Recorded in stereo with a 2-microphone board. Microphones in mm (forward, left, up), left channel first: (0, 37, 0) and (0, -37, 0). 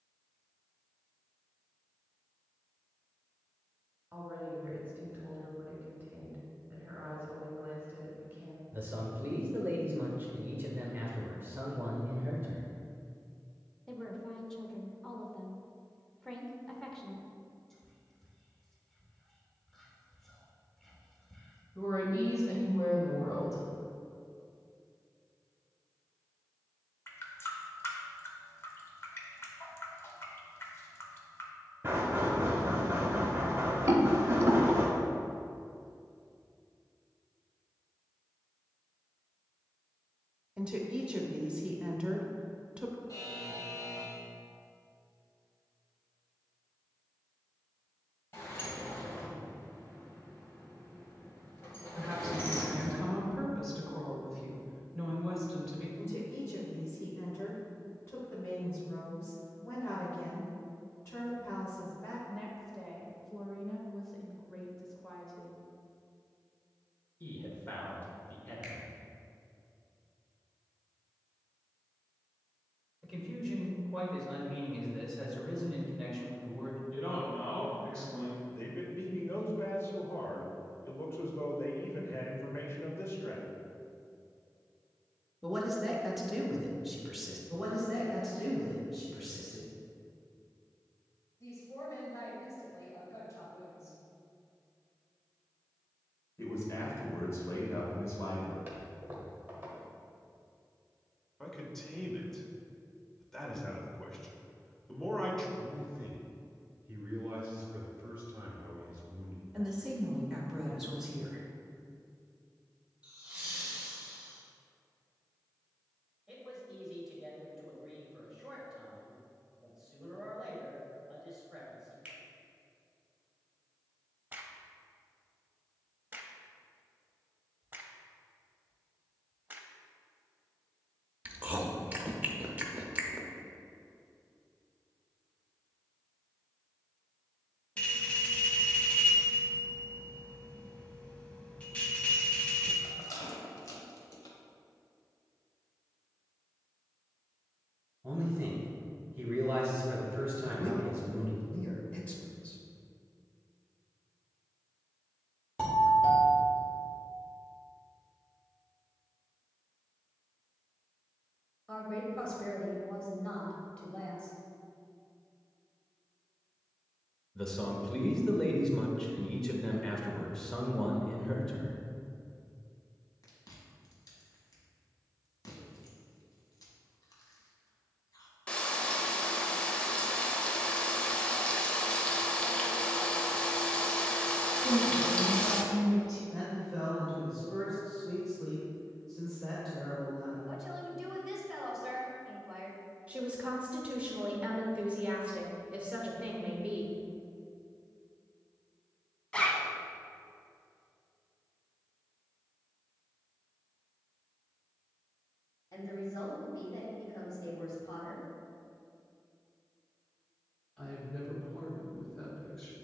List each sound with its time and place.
4.1 s a woman speaking: 25° right (ahead or behind), 2 m
8.7 s a man speaking: 30° right (ahead or behind), 1.0 m
13.9 s a woman speaking: 5° left (ahead or behind), 0.9 m
17.7 s whispering: 5° left (ahead or behind), 0.9 m
21.8 s a woman speaking: 55° left (ahead or behind), 2 m
27.1 s a running tap: 35° left (ahead or behind), 0.8 m
31.8 s knocking: 35° right (ahead or behind), 1.3 m
33.9 s a rattle: 40° right (ahead or behind), 0.6 m
40.6 s a woman speaking: 15° right (ahead or behind), 0.9 m
43.1 s a buzzer: 55° left (ahead or behind), 2 m
48.3 s a sliding door: 35° left (ahead or behind), 1.5 m
52.0 s a woman speaking: centre (ahead or behind), 1.4 m
56.0 s a woman speaking: 35° left (ahead or behind), 1.3 m
62.3 s a woman speaking: 5° left (ahead or behind), 1.0 m
67.2 s a man speaking: 30° left (ahead or behind), 1.3 m
68.6 s a finger snap: 15° right (ahead or behind), 1.5 m
73.0 s a man speaking: centre (ahead or behind), 1.8 m
76.9 s a man speaking: 15° left (ahead or behind), 1.8 m
78.5 s a man speaking: 40° left (ahead or behind), 1.1 m
85.4 s a man speaking: centre (ahead or behind), 0.9 m
87.5 s a man speaking: centre (ahead or behind), 1.3 m
91.4 s a woman speaking: 45° left (ahead or behind), 1.9 m
96.4 s a man speaking: 45° left (ahead or behind), 1.5 m
98.7 s a toilet flushing: 25° right (ahead or behind), 1.4 m
101.4 s a man speaking: 5° left (ahead or behind), 1.1 m
105.6 s a man speaking: 25° right (ahead or behind), 0.9 m
109.5 s a woman speaking: 10° right (ahead or behind), 0.9 m
113.0 s laughter: 20° right (ahead or behind), 1.4 m
116.3 s a man speaking: 5° right (ahead or behind), 2 m
122.0 s a finger snap: 20° right (ahead or behind), 1.4 m
124.3 s a crack: 30° right (ahead or behind), 0.5 m
131.2 s chewing: 25° right (ahead or behind), 0.6 m
137.8 s a bell: 20° left (ahead or behind), 0.8 m
142.8 s a rattle: 55° left (ahead or behind), 1.1 m
148.0 s a man speaking: 20° right (ahead or behind), 1.8 m
150.4 s a man speaking: 20° left (ahead or behind), 1.3 m
155.6 s a doorbell: 15° left (ahead or behind), 1.8 m
161.7 s a woman speaking: 15° left (ahead or behind), 1.7 m
167.3 s a man speaking: 10° left (ahead or behind), 0.9 m
173.2 s chewing: 60° left (ahead or behind), 1.6 m
178.5 s frying: 15° left (ahead or behind), 0.5 m
184.6 s a woman speaking: 50° left (ahead or behind), 1.9 m
186.3 s a man speaking: centre (ahead or behind), 1.3 m
190.5 s a woman speaking: 5° right (ahead or behind), 1.7 m
193.1 s a woman speaking: 20° right (ahead or behind), 1.1 m
199.3 s a zipper: 20° left (ahead or behind), 0.7 m
205.7 s a woman speaking: 60° left (ahead or behind), 1.9 m
210.8 s a woman speaking: 10° left (ahead or behind), 2.0 m